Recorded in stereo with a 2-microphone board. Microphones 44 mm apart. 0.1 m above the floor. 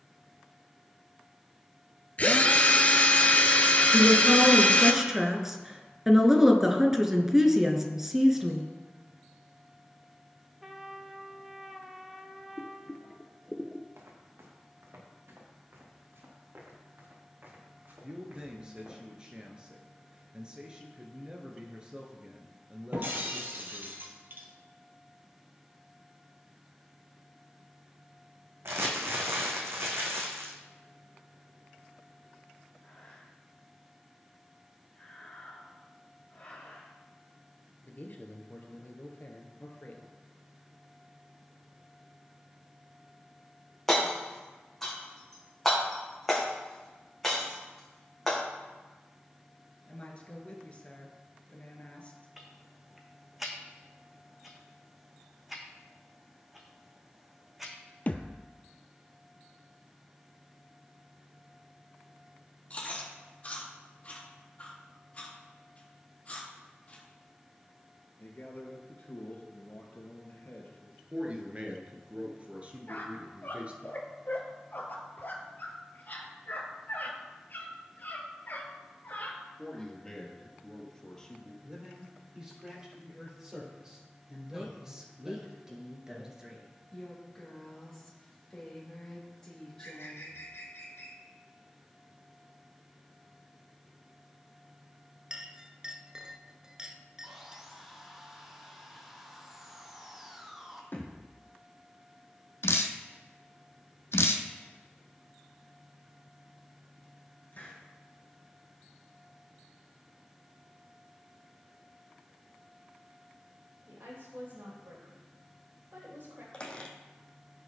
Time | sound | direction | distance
2.2 | a drill | 35° left (ahead or behind) | 0.9 m
3.9 | a woman speaking | 10° right (ahead or behind) | 1.1 m
10.6 | a trumpet | 5° right (ahead or behind) | 0.6 m
12.6 | boiling | centre (ahead or behind) | 0.8 m
14.0 | footsteps | 75° right (ahead or behind) | 3 m
18.0 | a man speaking | 25° right (ahead or behind) | 1.2 m
22.9 | breaking glass | 55° right (ahead or behind) | 1.8 m
28.6 | crumpling | 75° right (ahead or behind) | 1.8 m
32.8 | breathing | 30° left (ahead or behind) | 3.5 m
37.8 | a man speaking | 45° left (ahead or behind) | 1.6 m
43.9 | hammering | 5° left (ahead or behind) | 3.5 m
49.9 | a woman speaking | 30° left (ahead or behind) | 1.7 m
52.4 | ticking | 5° right (ahead or behind) | 1.4 m
58.1 | a thud | 35° left (ahead or behind) | 0.7 m
62.7 | chewing | 30° left (ahead or behind) | 3.5 m
68.2 | a man speaking | 45° left (ahead or behind) | 2.5 m
71.1 | a man speaking | 30° right (ahead or behind) | 1.3 m
72.9 | a squeak | 45° left (ahead or behind) | 1.5 m
79.6 | a man speaking | 15° left (ahead or behind) | 2.5 m
81.6 | a man speaking | 15° right (ahead or behind) | 4.5 m
84.5 | a woman speaking | 15° right (ahead or behind) | 1.7 m
86.9 | a woman speaking | 10° left (ahead or behind) | 3.5 m
89.7 | a bird | 70° left (ahead or behind) | 1.5 m
95.3 | a clink | 20° right (ahead or behind) | 0.8 m
97.2 | sawing | 5° right (ahead or behind) | 1.5 m
100.9 | a thud | 55° left (ahead or behind) | 2 m
102.6 | dripping | 75° left (ahead or behind) | 1.0 m
107.5 | a hiss | 45° left (ahead or behind) | 2.5 m
113.9 | a woman speaking | 70° right (ahead or behind) | 3.5 m
116.5 | a squeak | 25° left (ahead or behind) | 1.5 m